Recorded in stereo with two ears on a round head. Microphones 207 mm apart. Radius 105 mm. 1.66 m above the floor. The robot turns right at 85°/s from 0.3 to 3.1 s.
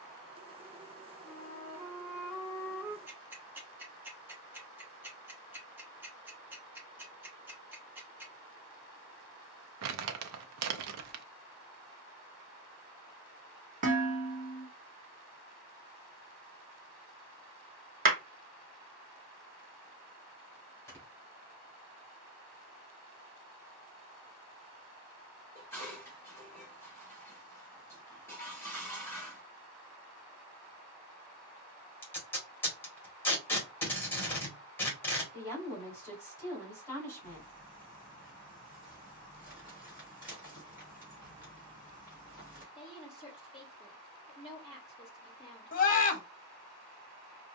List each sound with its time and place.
1.2 s a flute: 50° left, 1.0 m; by 3.0 s 165° right, 1.0 m
3.1 s ticking: 10° right (ahead or behind), 1.1 m
9.8 s crumpling: 75° right (ahead or behind), 0.5 m
13.8 s dishes clattering: 35° right (ahead or behind), 1.4 m
18.1 s a clap: 40° right (ahead or behind), 1.3 m
20.9 s snoring: 10° left (ahead or behind), 2.5 m
25.6 s dishes clattering: 10° left (ahead or behind), 3 m
32.0 s tape being pulled: 10° left (ahead or behind), 1.6 m
35.3 s a woman speaking: 15° left (ahead or behind), 2.5 m
37.2 s crumpling: 10° right (ahead or behind), 3 m
42.7 s a woman speaking: 25° left (ahead or behind), 3 m
45.7 s a scream: 40° left (ahead or behind), 0.8 m